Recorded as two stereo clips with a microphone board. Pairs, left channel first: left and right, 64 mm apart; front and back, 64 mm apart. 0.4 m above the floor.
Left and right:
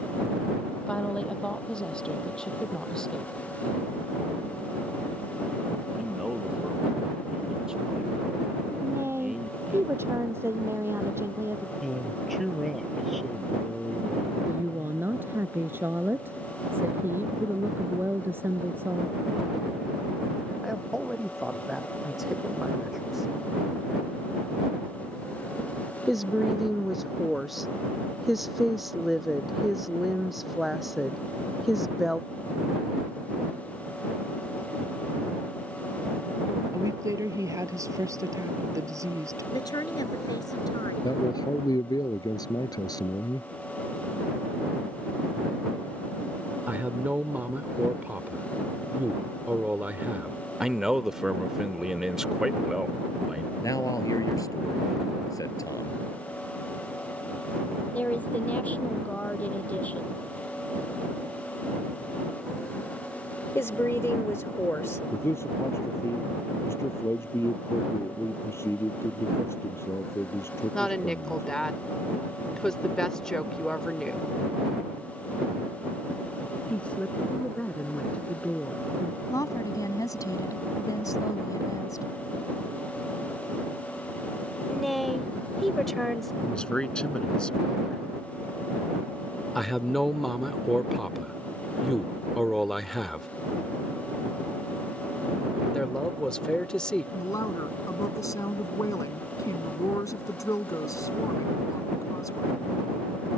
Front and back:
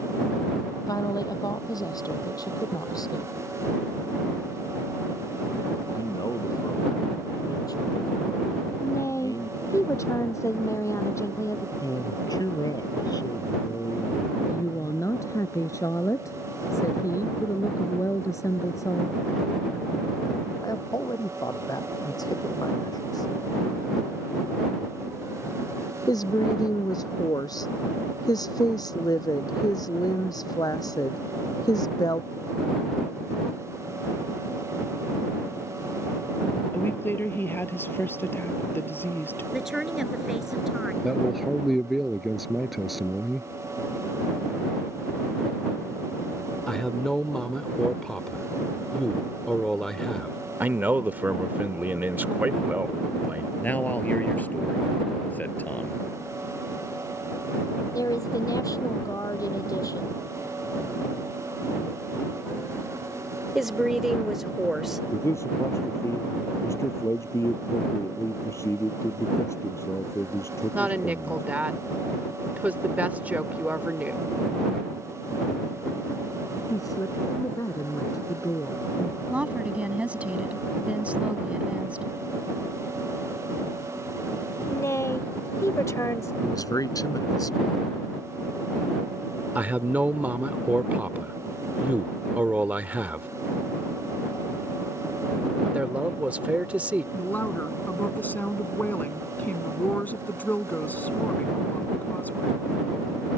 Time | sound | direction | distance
0.9 | a woman speaking | 15° left | ?
5.9 | a man speaking | 10° right | ?
8.8 | a woman speaking | 40° right | ?
11.8 | a man speaking | straight ahead | ?
14.4 | a woman speaking | 35° right | ?
20.6 | a man speaking | 5° right | ?
26.1 | a woman speaking | 5° right | ?
36.7 | a woman speaking | 55° right | ?
39.5 | a woman speaking | 95° left | ?
41.0 | a man speaking | 90° left | ?
46.7 | a man speaking | 70° right | ?
50.6 | a man speaking | 165° right | ?
53.6 | a man speaking | 60° left | ?
57.9 | a woman speaking | 20° left | ?
63.5 | a woman speaking | 100° left | ?
65.1 | a man speaking | 40° left | ?
70.7 | a woman speaking | 155° left | ?
76.7 | a woman speaking | 20° left | ?
79.3 | a woman speaking | 110° left | ?
84.7 | a woman speaking | straight ahead | ?
86.4 | a man speaking | 15° left | ?
89.5 | a man speaking | 175° left | ?
95.7 | a man speaking | 150° left | ?
97.1 | a woman speaking | 60° left | ?